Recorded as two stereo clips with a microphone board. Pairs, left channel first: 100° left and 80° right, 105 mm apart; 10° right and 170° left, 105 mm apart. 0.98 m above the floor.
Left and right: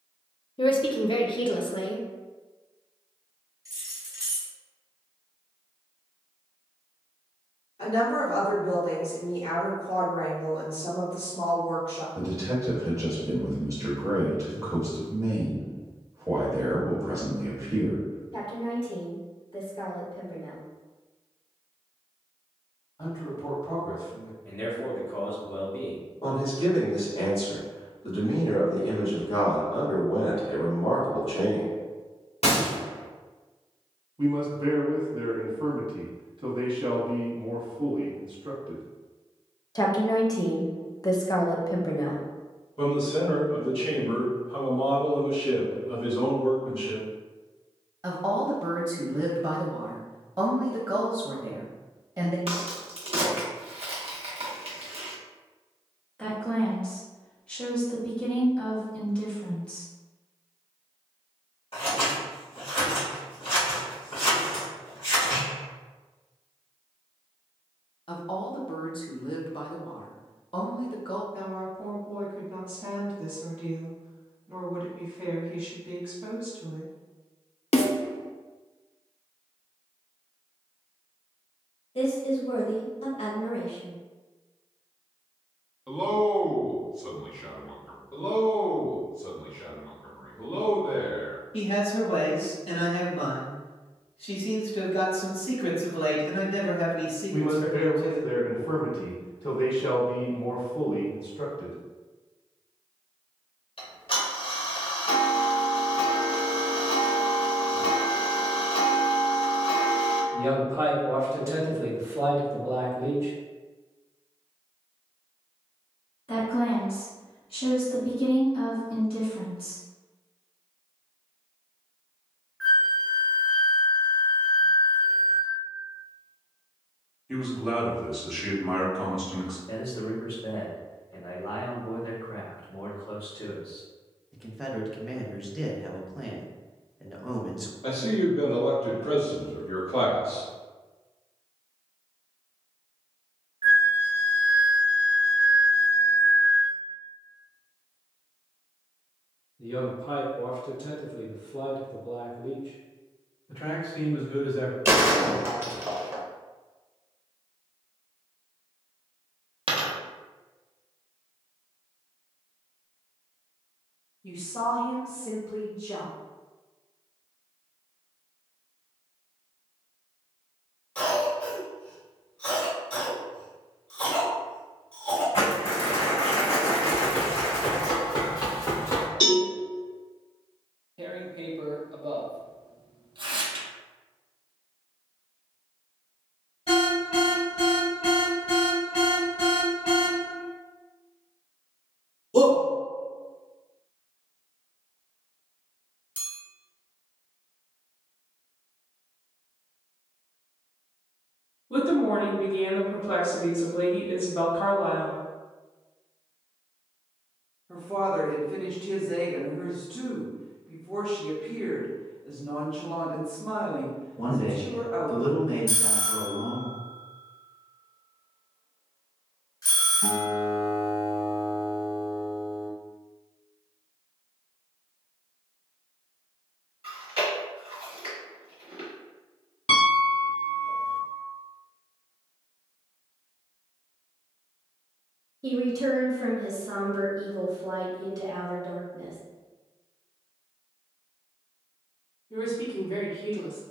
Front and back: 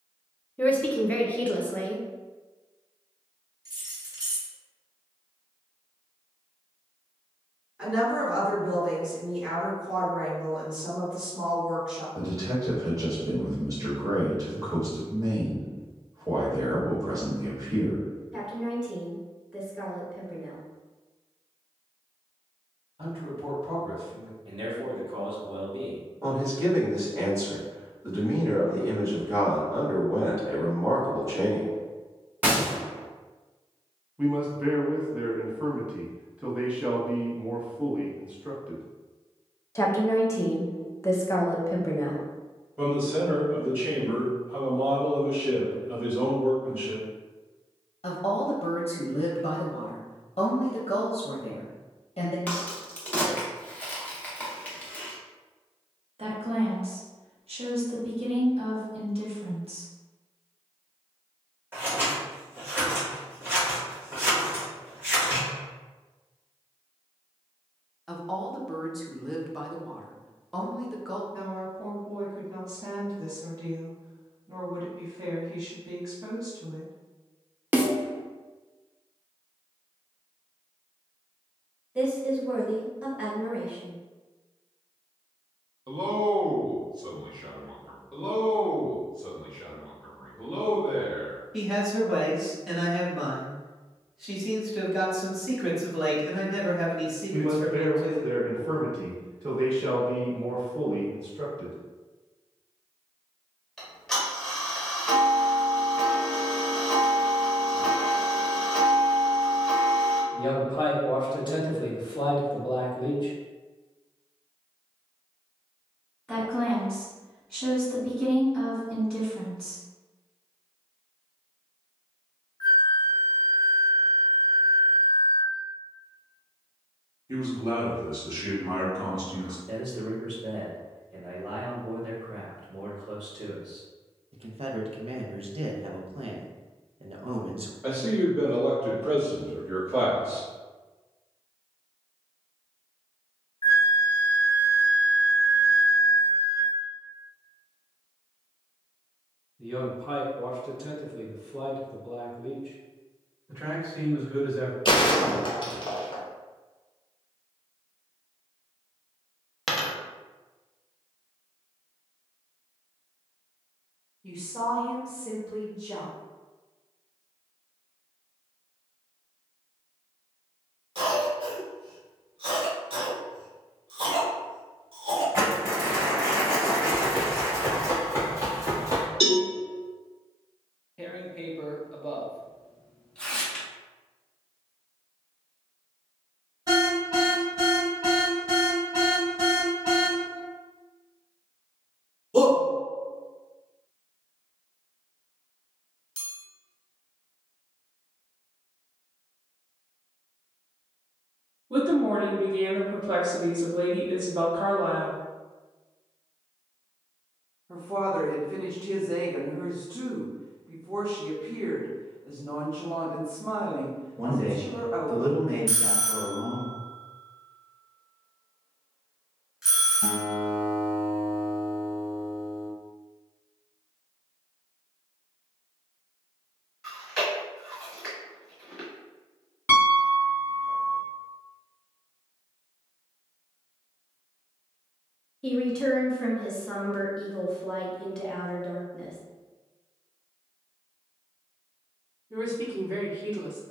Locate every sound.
0.6 s a woman speaking: 65° left, 0.5 m
3.6 s keys jangling: 135° right, 1.1 m
7.8 s a woman speaking: 90° left, 1.9 m
12.2 s a man speaking: 135° right, 1.1 m
18.3 s a woman speaking: 90° left, 1.7 m
23.0 s a man speaking: 145° left, 1.7 m
24.4 s a man speaking: 160° left, 1.1 m
26.2 s a man speaking: 110° left, 1.3 m
32.4 s a gunshot: 95° left, 0.9 m
34.2 s a man speaking: 110° right, 0.9 m
39.8 s a woman speaking: 50° left, 0.6 m
42.8 s a man speaking: 100° left, 1.6 m
48.0 s a woman speaking: 25° right, 0.7 m
52.5 s a crack: 85° right, 0.8 m
56.2 s a woman speaking: straight behind, 0.9 m
61.7 s scissors: 100° left, 1.6 m
68.1 s a woman speaking: 80° left, 0.6 m
71.3 s a woman speaking: 140° right, 0.9 m
77.7 s a snare drum: 100° left, 0.5 m
82.0 s a woman speaking: 90° left, 1.0 m
85.9 s a man speaking: 165° right, 0.8 m
88.1 s a man speaking: 70° left, 0.7 m
91.5 s a man speaking: 80° left, 1.0 m
97.3 s a man speaking: 115° left, 1.9 m
103.8 s ticking: 75° left, 0.7 m
110.3 s a man speaking: 30° right, 0.9 m
116.3 s a woman speaking: 85° left, 1.4 m
122.6 s a flute: 10° left, 0.8 m
127.3 s a man speaking: 165° right, 1.0 m
129.7 s a man speaking: 120° left, 1.7 m
134.3 s a man speaking: 170° right, 0.5 m
137.8 s a man speaking: 100° left, 1.5 m
143.6 s a flute: 45° right, 0.6 m
149.6 s a man speaking: 85° left, 1.4 m
153.5 s a man speaking: 110° left, 1.8 m
154.8 s a gunshot: 25° right, 0.7 m
159.7 s a dropped coin: 100° right, 0.6 m
164.2 s a woman speaking: 70° left, 0.7 m
170.9 s a cough: 175° left, 1.3 m
175.3 s crumpling: 110° left, 1.7 m
176.9 s running footsteps: 100° left, 1.9 m; by 179.0 s 145° left, 1.2 m
179.2 s a cowbell: 145° left, 1.8 m
181.0 s tearing paper: 90° right, 0.5 m
186.7 s an alarm: 120° left, 2.0 m
192.3 s a shout: 90° left, 1.9 m
196.2 s a chime: 55° left, 0.8 m
201.7 s a woman speaking: 125° left, 1.4 m
207.7 s a woman speaking: 175° right, 0.9 m
214.2 s a man speaking: 115° left, 1.4 m
215.7 s a bell: 85° left, 0.9 m
220.0 s a guitar: 40° right, 1.2 m
226.8 s chewing: 100° right, 1.2 m
229.7 s a piano: 105° left, 1.8 m
235.4 s a woman speaking: 90° right, 0.7 m
242.3 s a woman speaking: 125° left, 1.6 m